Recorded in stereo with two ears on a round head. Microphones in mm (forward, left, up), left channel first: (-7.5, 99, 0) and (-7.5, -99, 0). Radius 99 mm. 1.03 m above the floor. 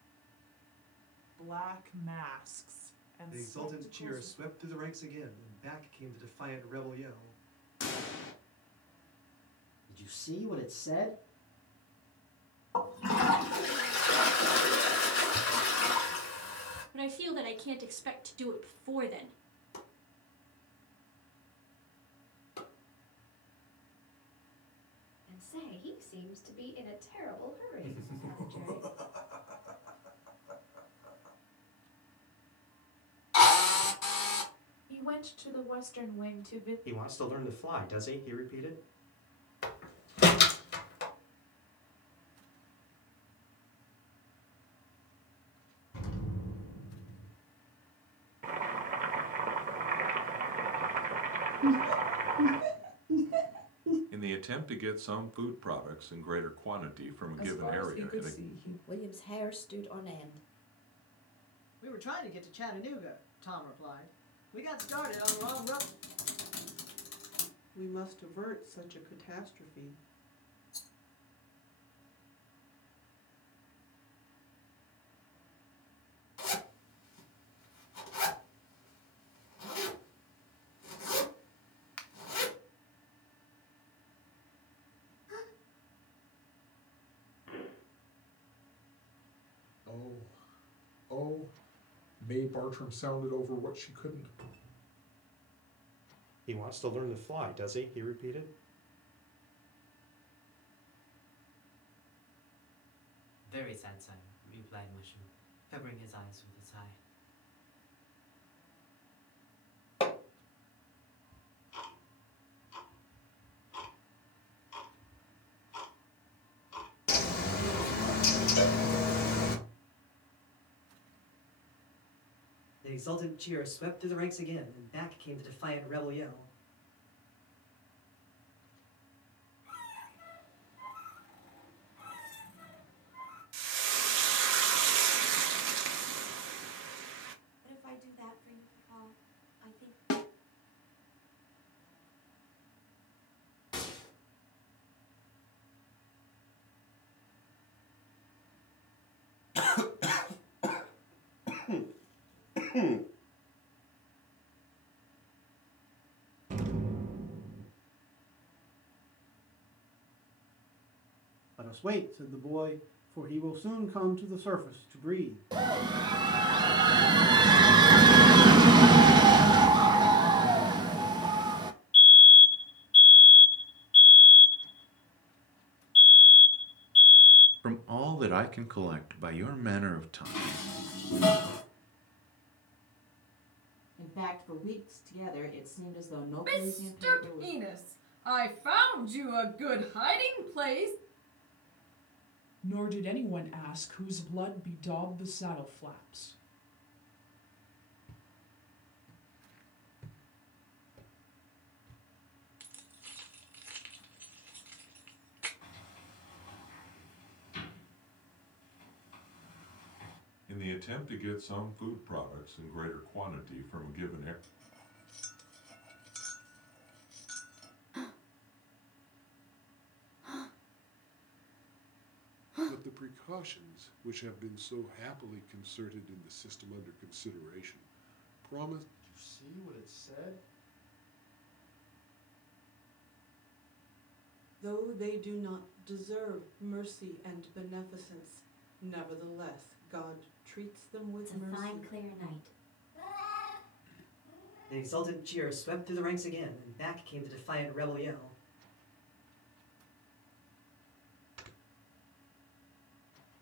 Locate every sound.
1.4 s a woman speaking: 80° right, 1.8 m; by 4.3 s 50° left (ahead or behind), 1.6 m
3.3 s a man speaking: 70° right (ahead or behind), 1.7 m
7.8 s a pop: 55° left (ahead or behind), 1.3 m
9.9 s a man speaking: 45° left (ahead or behind), 2 m
12.7 s a toilet flushing: 75° left (ahead or behind), 3 m
16.9 s a woman speaking: 50° right (ahead or behind), 1.4 m
19.7 s chopping: 85° left, 3 m
25.3 s a woman speaking: 65° left (ahead or behind), 2.5 m
27.8 s laughter: 70° left (ahead or behind), 2.5 m
33.3 s a drill: 60° left (ahead or behind), 3 m
34.9 s a woman speaking: 70° left (ahead or behind), 2.5 m
36.9 s a man speaking: 85° left, 1.6 m
39.6 s a door slam: 45° left (ahead or behind), 0.8 m
45.9 s an explosion: 65° left (ahead or behind), 1.8 m
48.4 s boiling: 35° right (ahead or behind), 0.9 m
51.6 s laughter: 55° right (ahead or behind), 0.6 m
54.1 s a man speaking: 60° right (ahead or behind), 0.9 m
57.4 s a woman speaking: 70° left (ahead or behind), 2.5 m
58.9 s a woman speaking: 25° left (ahead or behind), 1.0 m
61.8 s a man speaking: 65° left (ahead or behind), 0.9 m
64.8 s typing on a keyboard: 60° left (ahead or behind), 1.4 m
67.8 s a woman speaking: 40° left (ahead or behind), 1.1 m
70.7 s a rattle: 15° left (ahead or behind), 0.7 m
76.4 s a zipper: 70° left (ahead or behind), 2.5 m
82.0 s a finger snap: 5° left (ahead or behind), 0.6 m
85.3 s a gasp: 70° left (ahead or behind), 2 m
87.5 s a pop: 65° left (ahead or behind), 1.5 m
89.9 s a man speaking: 45° left (ahead or behind), 1.5 m
94.4 s a cupboard door: 55° right (ahead or behind), 1.5 m
96.5 s a man speaking: 25° right (ahead or behind), 0.9 m
103.4 s a man speaking: 80° left, 1.5 m
110.0 s hammering: 25° left (ahead or behind), 1.0 m
111.3 s ticking: 70° left (ahead or behind), 1.3 m
117.1 s a bird: 40° left (ahead or behind), 1.0 m
118.6 s a cowbell: 80° left, 1.8 m
122.8 s a man speaking: 65° left (ahead or behind), 2.0 m
129.7 s a squeak: 55° left (ahead or behind), 2.5 m
133.5 s frying: 55° right (ahead or behind), 0.7 m
137.6 s a woman speaking: 80° left, 2.5 m
140.1 s a snare drum: 60° left (ahead or behind), 0.9 m
143.7 s a gunshot: 20° left (ahead or behind), 0.9 m
149.6 s a cough: 25° left (ahead or behind), 0.9 m
156.5 s an explosion: 30° right (ahead or behind), 0.5 m
161.6 s a man speaking: 10° right (ahead or behind), 0.7 m
165.5 s a scream: 20° right (ahead or behind), 0.5 m
171.9 s a fire alarm: 55° left (ahead or behind), 2.5 m
177.6 s a man speaking: 45° right (ahead or behind), 0.6 m
180.2 s dishes clattering: 85° left, 1.7 m
184.0 s a woman speaking: 75° left (ahead or behind), 1.8 m
186.5 s a shout: 45° right (ahead or behind), 0.6 m
192.6 s a woman speaking: 30° left (ahead or behind), 1.2 m
198.1 s footsteps: 40° left (ahead or behind), 1.2 m; by 202.0 s 45° right (ahead or behind), 1.7 m
202.6 s keys jangling: 10° right (ahead or behind), 0.6 m
205.6 s a sliding door: 35° left (ahead or behind), 1.4 m
210.5 s a man speaking: 35° left (ahead or behind), 1.5 m
214.4 s cutlery clinking: centre (ahead or behind), 0.8 m
217.9 s a gasp: 5° right (ahead or behind), 0.5 m
222.7 s a man speaking: 40° right (ahead or behind), 0.6 m
228.9 s a man speaking: 70° left (ahead or behind), 3 m
234.6 s a woman speaking: 50° right (ahead or behind), 1.5 m
241.2 s a woman speaking: 50° left (ahead or behind), 2 m
242.9 s a cat meowing: 40° left (ahead or behind), 0.5 m
244.7 s a man speaking: 55° left (ahead or behind), 1.7 m
251.4 s snoring: 70° right (ahead or behind), 1.6 m